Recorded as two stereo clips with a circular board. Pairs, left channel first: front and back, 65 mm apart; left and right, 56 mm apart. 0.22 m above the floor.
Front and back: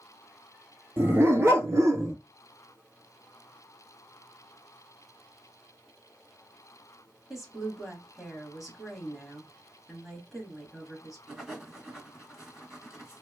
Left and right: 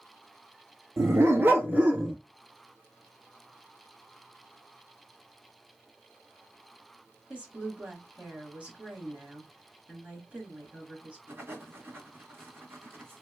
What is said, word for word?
His blue-black hair was gray now and lay thinly over his brow.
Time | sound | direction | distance
1.0 | a dog barking | 130° right | 1.3 m
7.3 | a woman speaking | 95° right | 1.5 m
11.3 | writing | 105° right | 1.6 m